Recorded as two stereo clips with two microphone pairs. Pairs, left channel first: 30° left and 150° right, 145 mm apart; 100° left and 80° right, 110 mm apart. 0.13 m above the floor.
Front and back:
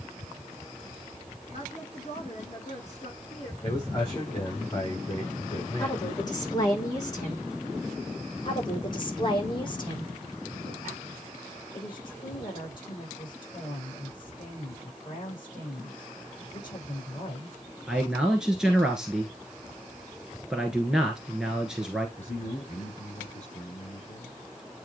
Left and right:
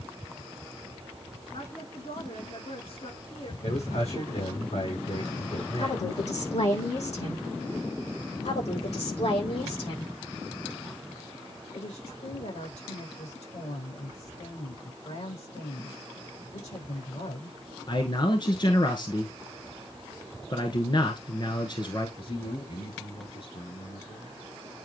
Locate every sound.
1.5 s a woman speaking: 75° left, 6.5 m
3.6 s a man speaking: 90° left, 7 m
5.8 s a woman speaking: 90° left, 8 m
8.4 s a woman speaking: 85° left, 8 m
11.7 s a woman speaking: 85° left, 7 m
17.9 s a man speaking: 125° left, 1.5 m
22.2 s a man speaking: 70° left, 5 m